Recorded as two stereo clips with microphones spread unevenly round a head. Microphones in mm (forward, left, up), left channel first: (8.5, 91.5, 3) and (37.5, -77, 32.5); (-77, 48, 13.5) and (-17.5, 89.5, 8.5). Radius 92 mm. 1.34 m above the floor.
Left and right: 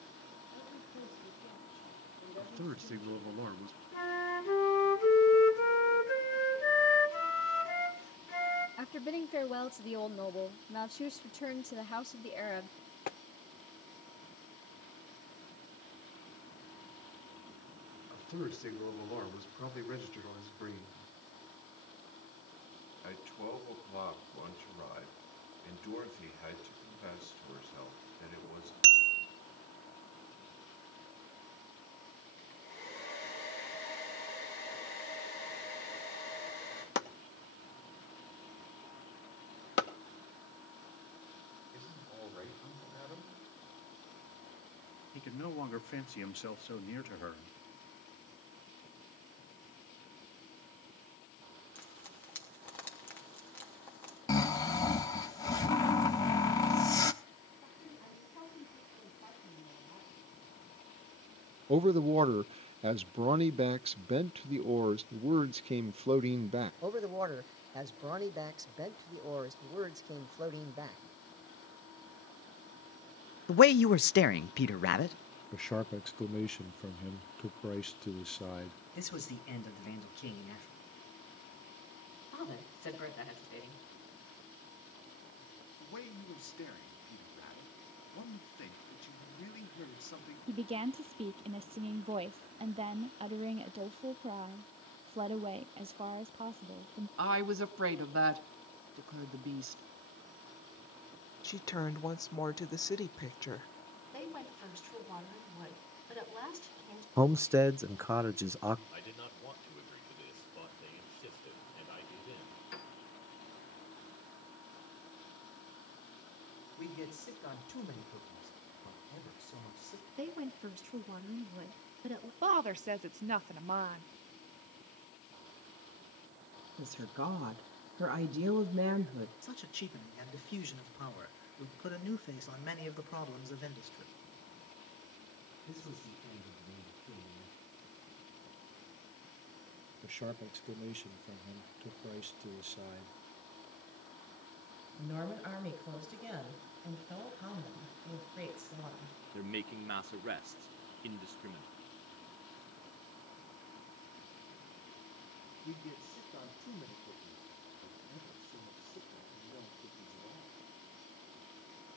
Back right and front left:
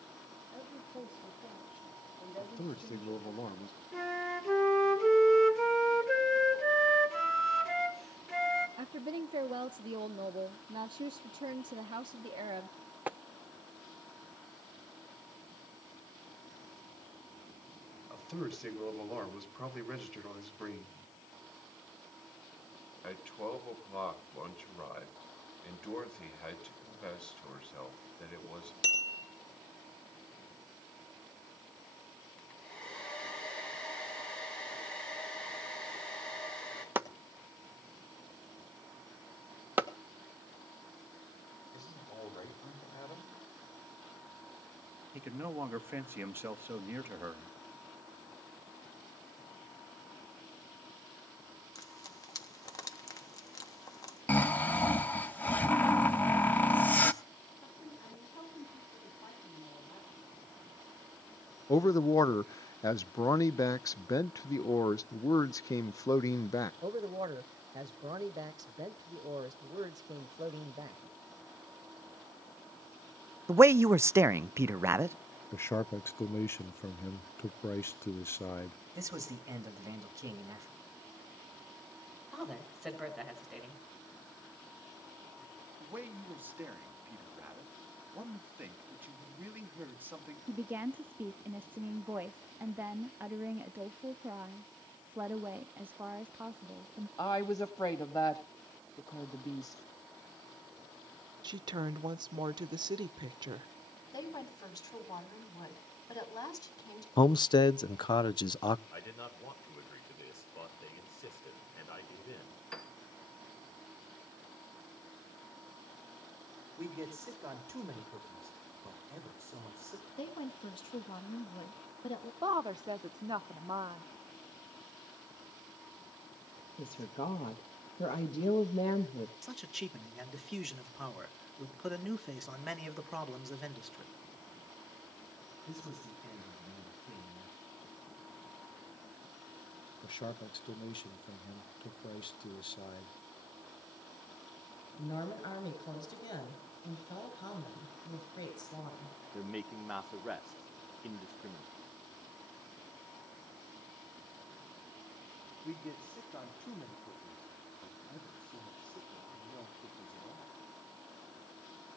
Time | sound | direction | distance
0.5 | a woman speaking | 110° left | 8 m
2.4 | a man speaking | 100° right | 1.3 m
3.9 | a flute | 130° left | 4 m
8.8 | a woman speaking | 35° left | 0.6 m
13.1 | tapping | 100° left | 0.6 m
18.1 | a man speaking | 125° left | 6.5 m
23.0 | a man speaking | 135° left | 7 m
28.8 | a bell | 110° right | 2.0 m
32.4 | a hair dryer | 140° left | 9.5 m
37.0 | chopping | 95° left | 1.7 m
41.7 | a man speaking | 175° right | 5.5 m
45.1 | a man speaking | 95° left | 1.7 m
51.8 | frying | straight behind | 3 m
54.3 | snoring | 175° left | 0.9 m
57.6 | a woman speaking | 155° left | 9.5 m
61.7 | a man speaking | 135° right | 0.5 m
66.8 | a man speaking | 5° right | 0.8 m
73.5 | a man speaking | 90° left | 0.5 m
75.5 | a man speaking | 175° left | 0.6 m
79.0 | a man speaking | 80° left | 3 m
82.3 | a woman speaking | 120° left | 6.5 m
85.8 | a man speaking | 100° left | 3 m
90.5 | a woman speaking | 25° right | 0.5 m
97.2 | a woman speaking | 75° right | 1.9 m
101.4 | a woman speaking | 35° left | 0.9 m
104.1 | a woman speaking | 175° right | 7 m
107.2 | a man speaking | 160° right | 0.7 m
108.9 | a man speaking | 165° left | 5 m
112.7 | a piano | 135° left | 2.5 m
116.8 | a man speaking | 85° left | 4 m
120.2 | a woman speaking | 135° right | 2 m
122.4 | a woman speaking | 30° right | 0.5 m
126.8 | a woman speaking | 105° right | 1.2 m
129.4 | a man speaking | 120° left | 3 m
135.7 | a man speaking | 125° left | 6.5 m
140.0 | a man speaking | 135° right | 1.4 m
145.0 | a woman speaking | 165° right | 6.5 m
149.3 | a man speaking | 55° right | 0.8 m
155.6 | a man speaking | 145° left | 3.5 m